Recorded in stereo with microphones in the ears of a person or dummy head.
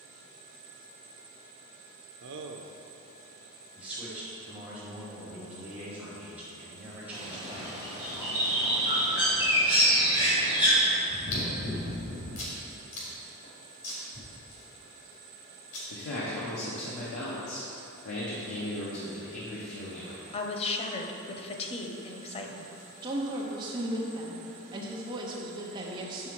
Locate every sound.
2.2 s a man speaking: 60° right (ahead or behind), 0.5 m
3.7 s a man speaking: 10° right (ahead or behind), 1.9 m
7.1 s a bird: 25° left (ahead or behind), 1.8 m
11.1 s chewing: 70° left (ahead or behind), 2.5 m
15.9 s a man speaking: 75° left (ahead or behind), 1.0 m
20.3 s a woman speaking: 35° left (ahead or behind), 0.7 m
23.0 s a woman speaking: 25° right (ahead or behind), 0.8 m